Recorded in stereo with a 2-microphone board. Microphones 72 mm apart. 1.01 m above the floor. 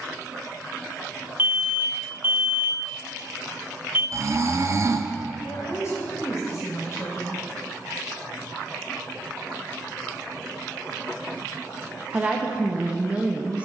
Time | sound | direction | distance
1.4 | an alarm | 25° right (ahead or behind) | 0.8 m
4.1 | snoring | 45° right (ahead or behind) | 0.5 m
5.4 | a woman speaking | 45° left (ahead or behind) | 1.7 m
12.1 | a woman speaking | 20° right (ahead or behind) | 0.6 m